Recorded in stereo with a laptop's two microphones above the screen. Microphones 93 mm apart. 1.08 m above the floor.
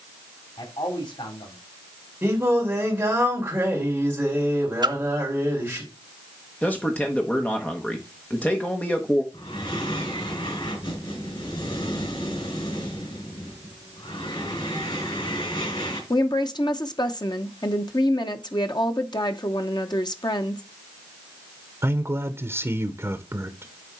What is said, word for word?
I've always found them. People think I'm crazy, but I'm not really sh- Just pretend that we're not hungry and take only a quarter. We embraced him as a specimen, and in three minutes we had all but died for one another as friends. I'm glad to see you, Cuthbert.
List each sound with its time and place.
0.6 s a man speaking: 75° left (ahead or behind), 4 m
2.2 s singing: 20° right (ahead or behind), 2 m
4.8 s a splash: 55° right (ahead or behind), 0.6 m
6.6 s a man speaking: 15° left (ahead or behind), 0.8 m
9.3 s breathing: 80° left, 4 m
16.1 s a woman speaking: 50° left (ahead or behind), 0.8 m
21.8 s a man speaking: 25° right (ahead or behind), 0.7 m